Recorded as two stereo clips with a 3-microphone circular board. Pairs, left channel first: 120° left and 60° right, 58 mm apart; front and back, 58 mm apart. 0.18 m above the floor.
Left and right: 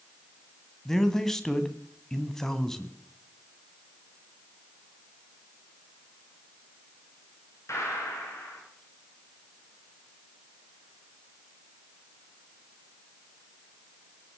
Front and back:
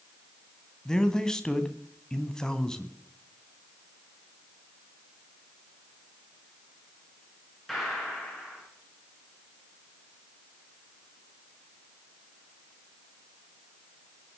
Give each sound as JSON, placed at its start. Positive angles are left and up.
{"t": 0.8, "sound": "a man speaking", "azimuth_deg": 50, "distance_m": 1.6}
{"t": 7.7, "sound": "a gunshot", "azimuth_deg": 85, "distance_m": 9.0}